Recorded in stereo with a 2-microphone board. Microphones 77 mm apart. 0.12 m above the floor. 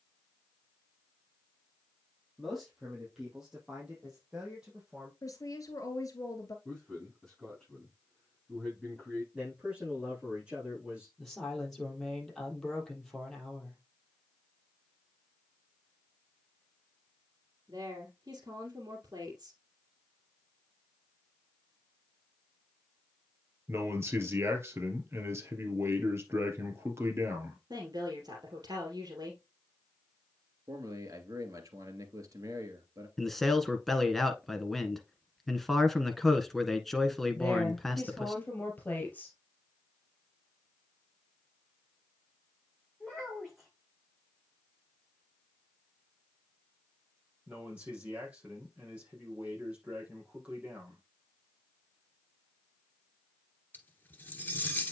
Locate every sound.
2.4 s a man speaking: centre (ahead or behind), 3.5 m; by 5.1 s 20° right (ahead or behind), 4 m
5.2 s a woman speaking: 50° left (ahead or behind), 1.7 m
6.7 s a man speaking: 5° left (ahead or behind), 6 m
9.3 s a man speaking: 15° right (ahead or behind), 6 m
11.2 s a woman speaking: 5° left (ahead or behind), 3.5 m
17.7 s a woman speaking: 55° right (ahead or behind), 2.5 m
23.7 s a man speaking: 35° right (ahead or behind), 2 m
27.7 s a woman speaking: 60° right (ahead or behind), 2.5 m
30.7 s a man speaking: 55° right (ahead or behind), 2 m
33.2 s a man speaking: 5° left (ahead or behind), 1.1 m
37.4 s a woman speaking: 25° left (ahead or behind), 2.5 m
43.0 s a child speaking: 5° right (ahead or behind), 5.5 m
47.5 s a man speaking: 20° right (ahead or behind), 4 m
53.7 s cutlery clinking: 25° left (ahead or behind), 1.2 m